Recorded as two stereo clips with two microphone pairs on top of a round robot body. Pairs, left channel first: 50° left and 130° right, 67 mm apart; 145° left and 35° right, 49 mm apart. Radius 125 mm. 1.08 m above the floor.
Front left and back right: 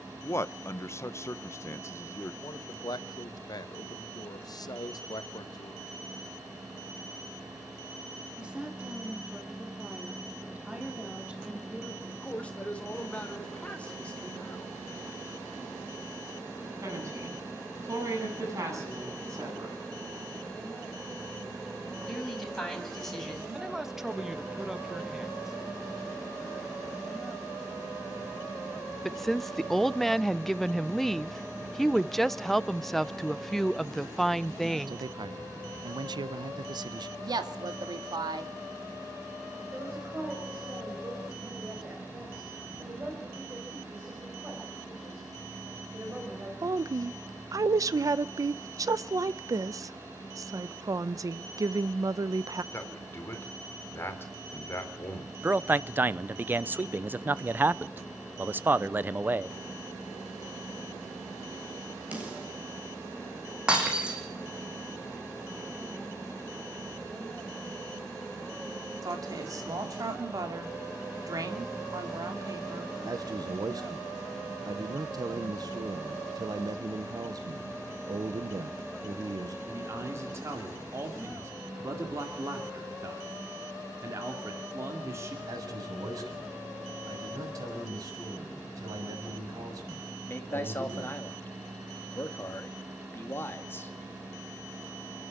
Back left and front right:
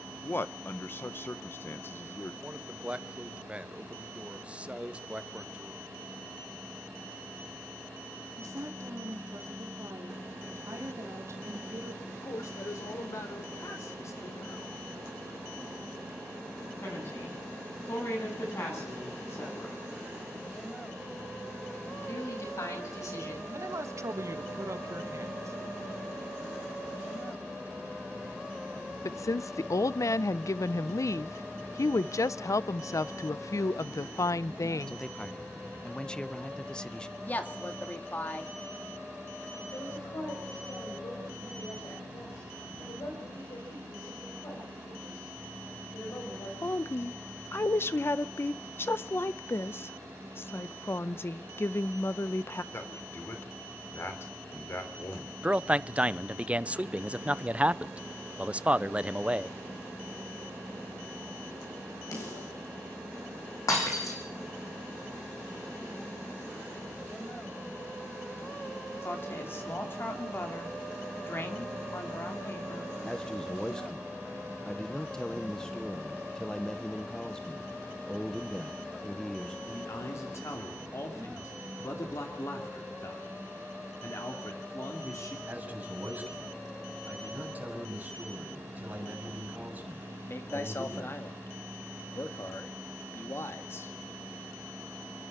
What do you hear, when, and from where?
0.2 s a man speaking: 100° left, 0.7 m
2.4 s a man speaking: 30° left, 1.6 m
8.4 s a woman speaking: 55° right, 3.5 m
12.0 s a man speaking: 125° left, 4 m
16.8 s a woman speaking: 175° right, 9.5 m
22.0 s a woman speaking: 135° left, 6.5 m
23.5 s a man speaking: 45° right, 1.4 m
29.1 s a woman speaking: 135° left, 0.5 m
34.9 s a man speaking: 135° right, 1.0 m
37.2 s a woman speaking: 155° right, 2 m
39.7 s a woman speaking: 165° left, 5.5 m
46.6 s a woman speaking: 170° right, 0.8 m
52.7 s a man speaking: 105° left, 3.5 m
55.4 s a man speaking: 75° right, 0.8 m
62.1 s a snare drum: 160° left, 8.5 m
63.7 s breaking glass: 155° left, 4.5 m
69.0 s a woman speaking: 165° right, 3 m
73.0 s a man speaking: 135° right, 1.2 m
79.7 s a man speaking: straight behind, 3 m
85.5 s a man speaking: 95° right, 6.5 m
90.3 s a man speaking: 105° left, 2.5 m